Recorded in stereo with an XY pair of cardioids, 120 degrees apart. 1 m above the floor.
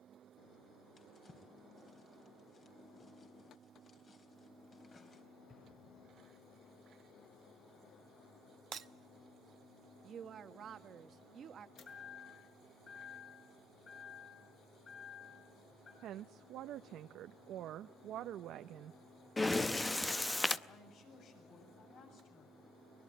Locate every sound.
1.0 s a drawer: 35° left, 3.5 m
5.5 s an explosion: 35° left, 8.5 m
8.7 s breaking glass: 40° right, 0.7 m
10.0 s a woman speaking: 45° right, 1.4 m
11.8 s a chime: 45° left, 7 m
16.0 s a woman speaking: 65° right, 0.6 m
19.4 s breathing: 15° left, 0.6 m
20.7 s a woman speaking: 60° left, 7 m